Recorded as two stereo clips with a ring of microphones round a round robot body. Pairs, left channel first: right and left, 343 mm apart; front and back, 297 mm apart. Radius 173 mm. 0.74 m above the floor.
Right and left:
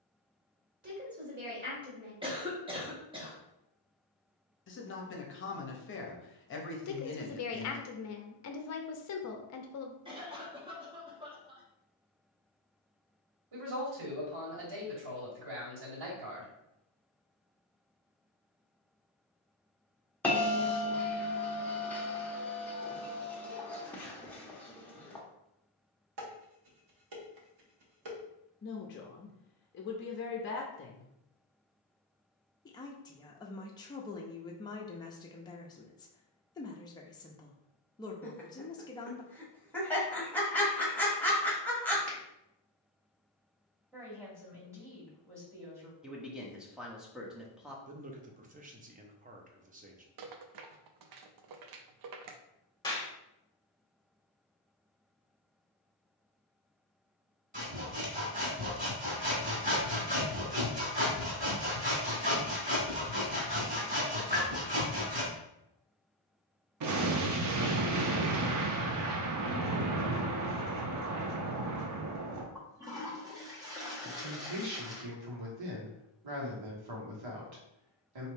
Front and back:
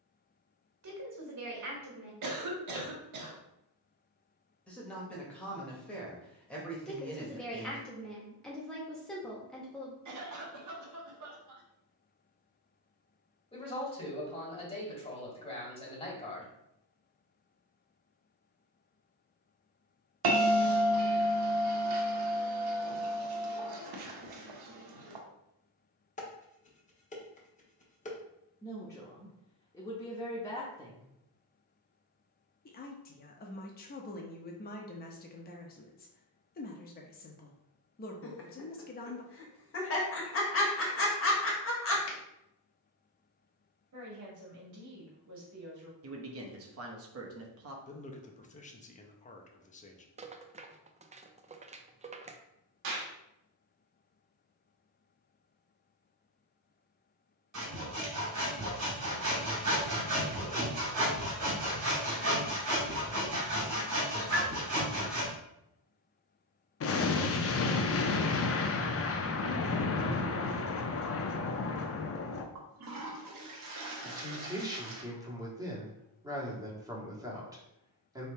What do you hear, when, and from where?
0.8 s a woman speaking: 150° left, 2 m
2.2 s a cough: 165° left, 1.3 m
4.7 s a man speaking: 85° right, 0.9 m
6.8 s a woman speaking: 85° right, 0.7 m
10.1 s a cough: 165° left, 1.2 m
13.5 s a man speaking: 70° left, 2 m
20.2 s a bell: 175° right, 0.8 m
26.2 s dishes clattering: 65° left, 1.2 m
28.6 s a woman speaking: 70° right, 0.6 m
32.6 s a woman speaking: 20° right, 0.5 m
38.2 s laughter: 5° right, 1.3 m
42.1 s a finger snap: 20° left, 1.1 m
43.9 s a woman speaking: 170° left, 1.9 m
46.0 s a man speaking: 175° left, 0.9 m
47.9 s a man speaking: 45° left, 0.6 m
50.2 s a rattle: 110° left, 0.5 m
52.8 s a clap: 170° right, 1.5 m
57.5 s sawing: 160° left, 2 m
64.3 s tapping: 170° left, 1.7 m
66.8 s an explosion: 45° left, 0.6 m
72.5 s a toilet flushing: 170° left, 1.0 m
74.0 s a man speaking: 100° left, 1.5 m